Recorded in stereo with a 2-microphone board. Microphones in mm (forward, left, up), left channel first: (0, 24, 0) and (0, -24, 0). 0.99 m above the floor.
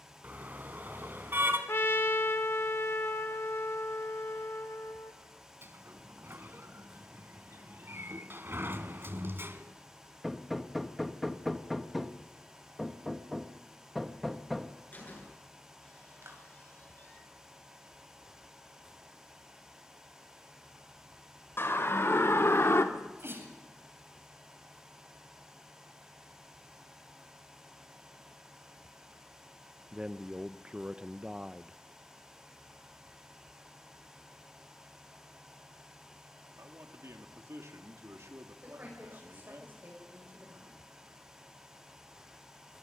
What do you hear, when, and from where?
0.2 s a car horn: 35° right (ahead or behind), 3 m; by 1.6 s 50° right (ahead or behind), 3 m
1.7 s a trumpet: 50° left (ahead or behind), 1.3 m
5.6 s a sliding door: 50° right (ahead or behind), 1.3 m
10.2 s hammering: centre (ahead or behind), 1.2 m
14.9 s a door slam: 35° left (ahead or behind), 8.5 m
16.2 s a clap: 60° right (ahead or behind), 5 m
21.6 s a siren: 55° left (ahead or behind), 3.5 m; by 22.9 s 70° left (ahead or behind), 2 m
22.9 s a sneeze: 55° right (ahead or behind), 7.5 m
29.9 s a man speaking: 20° right (ahead or behind), 0.6 m
36.6 s a man speaking: 75° right (ahead or behind), 2.5 m
38.6 s a woman speaking: 45° right (ahead or behind), 5.5 m